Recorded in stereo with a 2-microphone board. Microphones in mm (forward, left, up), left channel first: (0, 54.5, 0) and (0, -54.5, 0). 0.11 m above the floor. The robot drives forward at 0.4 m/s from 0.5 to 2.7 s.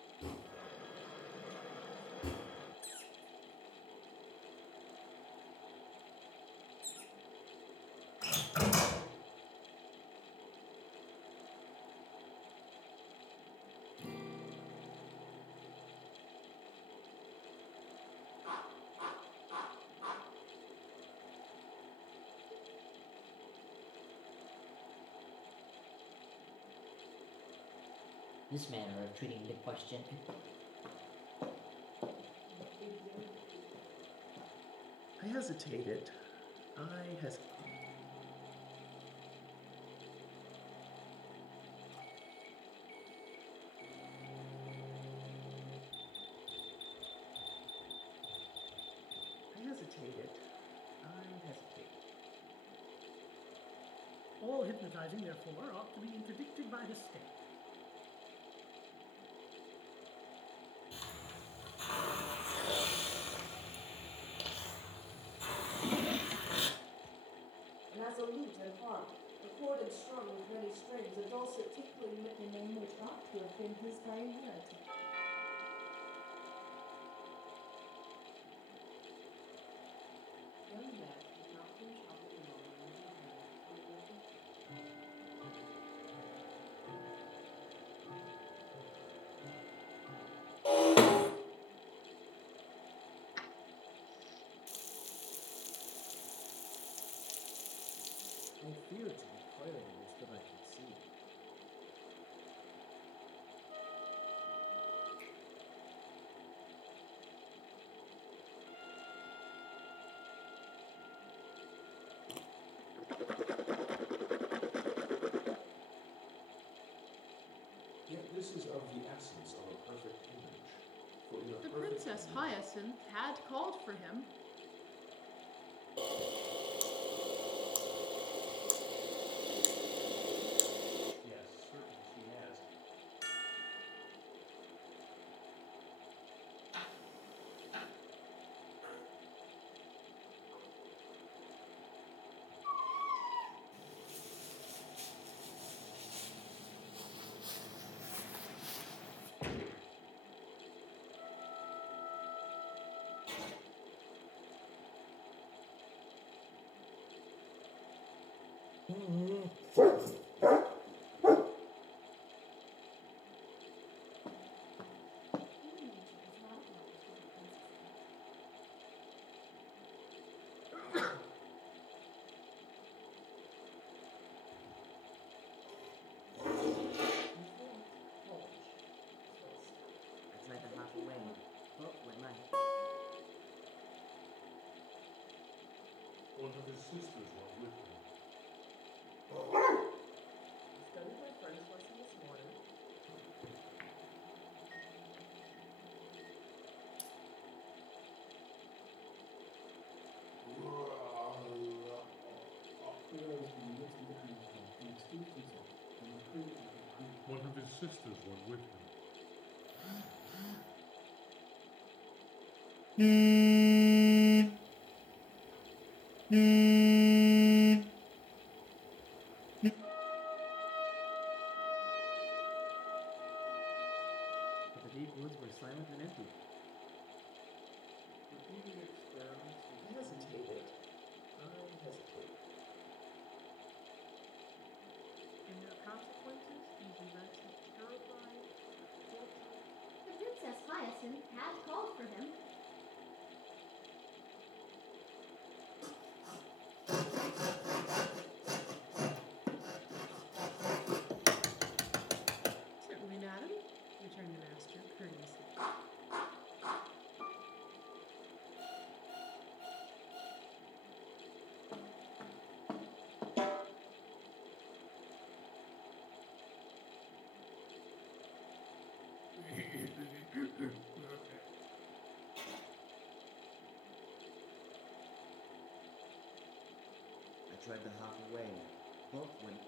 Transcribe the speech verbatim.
This manner of treating the question I hesitated. I hesitated. I hesitated. I hesitated. All hypnotizing, therefore, ought to be interdicted by the state. As a lute and harp, a chord and strung with many strings, a dulcet tinkling with a name which ought to have been his by inheritance. Young Jack did not finish up the moment when he I fear to inquire this that I can see. Yet this is of the essence of a perfect image. For in a the perfect Princess image, Hyacinth had called for him. I tried to hop away, but with my one of his sisters was with him. I studied my friend's lesson this morning. One of his sisters was with him. Mm. Mm. But the deep woods were silent and empty. Repeating experiments, I hesitated. I hesitated. And their consequences, these events had terrified, tortured. The Princess Hyacinth had called for him. Certainly, madam, returned the master courteously. I tried to hop away, but went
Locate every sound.
0.2 s knocking: 50° left (ahead or behind), 1.6 m
2.8 s a bird: 20° left (ahead or behind), 1.0 m
8.2 s a door slam: 30° left (ahead or behind), 3.5 m
14.0 s a guitar: 15° right (ahead or behind), 1.0 m
18.4 s a clap: 75° right (ahead or behind), 6.5 m
22.5 s a cowbell: 70° right (ahead or behind), 5.5 m
28.5 s a man speaking: 10° right (ahead or behind), 2.5 m
30.3 s footsteps: 10° right (ahead or behind), 3.5 m; by 34.5 s 85° right, 3.5 m
35.2 s a woman speaking: centre (ahead or behind), 1.1 m
37.5 s a microwave: 25° left (ahead or behind), 2 m
43.8 s a microwave: 15° left (ahead or behind), 2 m
45.9 s an alarm: 55° right (ahead or behind), 2.5 m
49.5 s a woman speaking: 10° right (ahead or behind), 1.4 m
54.4 s a man speaking: 20° right (ahead or behind), 1.1 m
60.9 s a hiss: 65° left (ahead or behind), 1.4 m
65.7 s a drawer: 10° right (ahead or behind), 0.7 m
67.9 s a woman speaking: 65° right (ahead or behind), 4.5 m
72.4 s a woman speaking: 75° right (ahead or behind), 4.5 m
74.9 s a doorbell: 15° right (ahead or behind), 4 m
80.7 s a woman speaking: 15° left (ahead or behind), 3 m
84.3 s ticking: 65° right (ahead or behind), 6 m
90.7 s breaking glass: 55° left (ahead or behind), 1.5 m
93.4 s keys jangling: 35° left (ahead or behind), 0.9 m
94.7 s frying: 75° left (ahead or behind), 0.5 m
98.6 s a man speaking: 20° left (ahead or behind), 1.2 m
103.7 s a flute: 80° right, 6 m
105.2 s a finger snap: 50° right (ahead or behind), 6.5 m
108.7 s a trumpet: 15° right (ahead or behind), 3 m
112.3 s a whoosh: 10° right (ahead or behind), 0.5 m
118.1 s a man speaking: 65° right (ahead or behind), 3.5 m
121.6 s a woman speaking: 5° right (ahead or behind), 1.1 m
126.0 s a camera shutter: 50° right (ahead or behind), 0.8 m
131.2 s a man speaking: 35° right (ahead or behind), 3 m
133.2 s a chime: 35° left (ahead or behind), 0.8 m
136.7 s ticking: 75° right (ahead or behind), 5 m
138.8 s a baby crying: 75° right (ahead or behind), 7 m
143.7 s footsteps: 85° right, 2.5 m; by 149.3 s 20° left (ahead or behind), 0.9 m
149.4 s a gunshot: 20° left (ahead or behind), 1.6 m
151.2 s a flute: 75° right (ahead or behind), 7 m
153.3 s writing: 55° right (ahead or behind), 3.5 m
158.9 s a dog barking: 25° right (ahead or behind), 0.5 m
164.2 s footsteps: 50° left (ahead or behind), 1.3 m; by 165.5 s 30° left (ahead or behind), 0.7 m
165.6 s a woman speaking: 30° right (ahead or behind), 3.5 m
170.7 s a sneeze: 10° left (ahead or behind), 1.3 m
174.5 s a toilet flushing: 75° right (ahead or behind), 3.5 m
177.3 s a woman speaking: 75° right (ahead or behind), 4.5 m
180.3 s a man speaking: 20° right (ahead or behind), 1.4 m
182.5 s a guitar: centre (ahead or behind), 2.0 m
186.4 s a man speaking: 75° right (ahead or behind), 5 m
189.3 s a dog barking: 80° right, 6 m
190.7 s a woman speaking: 45° left (ahead or behind), 1.8 m
193.1 s a microwave: 15° left (ahead or behind), 1.3 m
197.0 s scissors: 55° left (ahead or behind), 1.1 m
200.4 s laughter: 40° right (ahead or behind), 4 m
203.1 s a man speaking: 55° right (ahead or behind), 5.5 m
207.3 s a man speaking: 15° left (ahead or behind), 1.1 m
209.6 s a phone buzzing: 60° right (ahead or behind), 4 m
213.0 s a phone buzzing: 10° left (ahead or behind), 0.5 m
219.8 s a trumpet: 70° right (ahead or behind), 6.5 m
224.8 s a man speaking: 10° left (ahead or behind), 1.1 m
228.3 s a man speaking: centre (ahead or behind), 1.9 m
229.8 s a woman speaking: 45° left (ahead or behind), 1.8 m
235.5 s a woman speaking: 15° left (ahead or behind), 1.3 m
240.1 s a woman speaking: 20° left (ahead or behind), 1.7 m
245.8 s sawing: 35° right (ahead or behind), 1.6 m
251.1 s a crack: 40° right (ahead or behind), 0.7 m
252.8 s a woman speaking: 5° right (ahead or behind), 1.4 m
255.6 s a clap: 30° right (ahead or behind), 3.5 m
257.2 s a piano: 10° right (ahead or behind), 3 m
258.6 s an alarm clock: 80° right, 5.5 m
261.7 s footsteps: 25° left (ahead or behind), 3 m; by 263.3 s centre (ahead or behind), 3 m
263.4 s a snare drum: 60° right (ahead or behind), 3 m
269.4 s laughter: 15° right (ahead or behind), 1.3 m
272.4 s writing: 60° right (ahead or behind), 3 m
277.5 s a man speaking: 30° right (ahead or behind), 1.4 m